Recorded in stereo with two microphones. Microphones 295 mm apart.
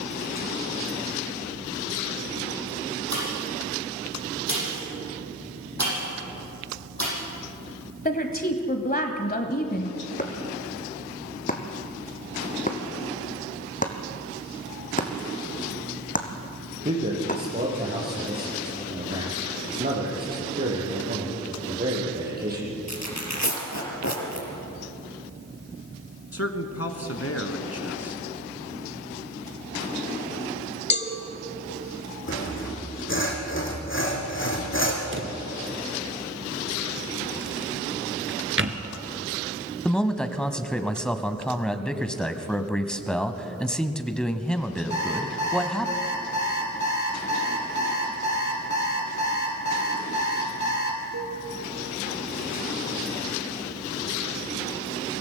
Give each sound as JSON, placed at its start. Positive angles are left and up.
{"t": 3.1, "sound": "a pop", "side_deg": -65, "distance_m": 8.0}
{"t": 8.1, "sound": "a woman speaking", "side_deg": 30, "distance_m": 1.3}
{"t": 10.2, "sound": "chopping", "side_deg": 25, "distance_m": 1.9}
{"t": 16.9, "sound": "a man speaking", "side_deg": -30, "distance_m": 6.5}
{"t": 22.9, "sound": "tearing paper", "side_deg": 65, "distance_m": 4.5}
{"t": 26.3, "sound": "a man speaking", "side_deg": 55, "distance_m": 2.0}
{"t": 30.9, "sound": "a cowbell", "side_deg": 35, "distance_m": 1.4}
{"t": 32.3, "sound": "sawing", "side_deg": 40, "distance_m": 3.5}
{"t": 35.1, "sound": "a drawer", "side_deg": -45, "distance_m": 1.5}
{"t": 39.9, "sound": "a man speaking", "side_deg": 5, "distance_m": 1.3}
{"t": 44.9, "sound": "an alarm clock", "side_deg": 80, "distance_m": 3.5}
{"t": 51.1, "sound": "a cowbell", "side_deg": -70, "distance_m": 4.0}